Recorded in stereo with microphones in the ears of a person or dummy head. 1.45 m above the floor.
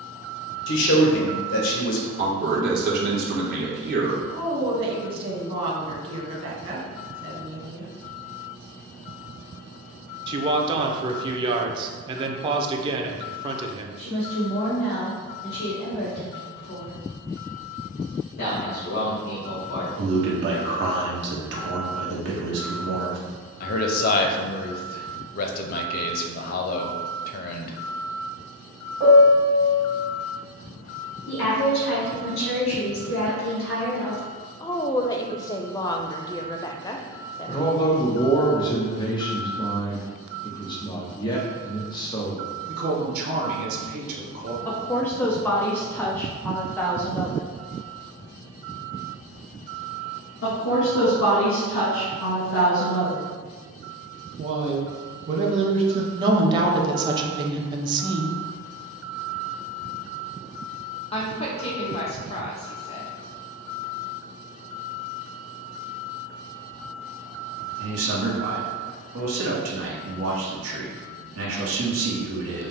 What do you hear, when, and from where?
0.7 s a man speaking: 70° left (ahead or behind), 0.8 m
2.2 s a man speaking: 60° right (ahead or behind), 1.1 m
4.3 s a woman speaking: 30° right (ahead or behind), 1.2 m
10.3 s a man speaking: 30° right (ahead or behind), 0.6 m
14.0 s a woman speaking: 30° left (ahead or behind), 2.0 m
18.4 s a man speaking: 55° left (ahead or behind), 1.4 m
20.0 s a man speaking: 70° right (ahead or behind), 1.2 m
23.6 s a man speaking: 55° left (ahead or behind), 0.5 m
29.0 s a piano: 50° right (ahead or behind), 2.0 m
31.3 s a woman speaking: 75° left (ahead or behind), 1.9 m
34.6 s a woman speaking: 20° left (ahead or behind), 0.5 m
37.5 s a man speaking: 25° left (ahead or behind), 0.8 m
42.7 s a man speaking: 55° right (ahead or behind), 1.2 m
44.6 s a woman speaking: 10° left (ahead or behind), 0.8 m
50.4 s a woman speaking: 75° left (ahead or behind), 1.4 m
54.4 s a man speaking: 35° right (ahead or behind), 0.5 m
56.1 s a woman speaking: 25° right (ahead or behind), 0.8 m
61.1 s a woman speaking: 30° left (ahead or behind), 0.9 m
67.8 s a man speaking: 80° right, 1.0 m